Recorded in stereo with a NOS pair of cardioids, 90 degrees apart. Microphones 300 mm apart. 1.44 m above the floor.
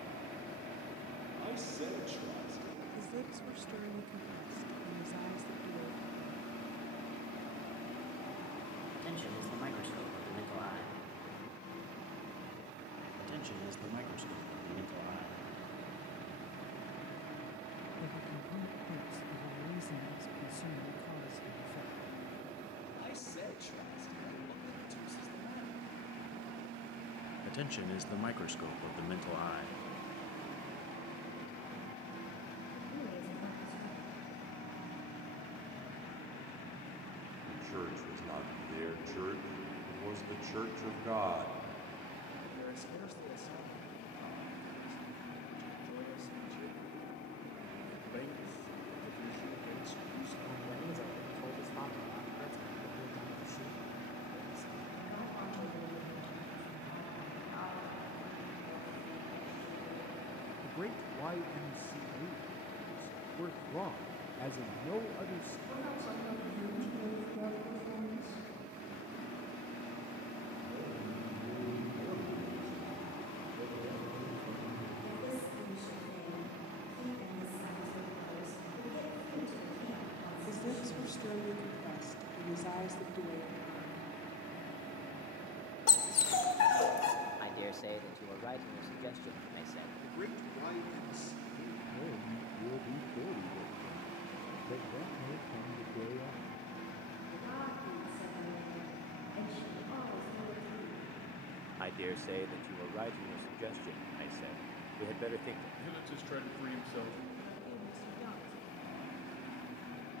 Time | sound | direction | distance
1.3 | a man speaking | 20° right | 3 m
3.0 | a woman speaking | 50° right | 1.0 m
8.9 | a man speaking | 5° left | 4.5 m
13.2 | a man speaking | 25° right | 2.5 m
18.0 | a man speaking | 55° left | 0.7 m
22.9 | a man speaking | 30° left | 2.5 m
27.4 | a man speaking | 50° left | 1.0 m
32.8 | a woman speaking | 50° left | 3 m
37.5 | a man speaking | 10° right | 4 m
42.6 | a man speaking | 65° left | 2.5 m
47.9 | a man speaking | 35° left | 3 m
50.4 | a man speaking | 10° left | 4.5 m
54.9 | a woman speaking | 45° left | 8 m
57.5 | a woman speaking | 60° left | 4.5 m
60.6 | a man speaking | 5° left | 1.0 m
65.7 | a woman speaking | 10° left | 7.5 m
70.6 | a man speaking | 25° right | 7.5 m
75.0 | a woman speaking | 35° left | 7 m
80.5 | a woman speaking | 15° left | 3 m
85.9 | a dog barking | 60° left | 2.5 m
87.4 | a man speaking | 10° left | 1.1 m
90.0 | a man speaking | 35° left | 3.5 m
91.9 | a man speaking | 25° left | 0.8 m
97.2 | a woman speaking | 55° left | 3.5 m
101.8 | a man speaking | 10° right | 0.5 m
105.8 | a man speaking | 40° left | 2 m
107.4 | a woman speaking | 65° left | 3 m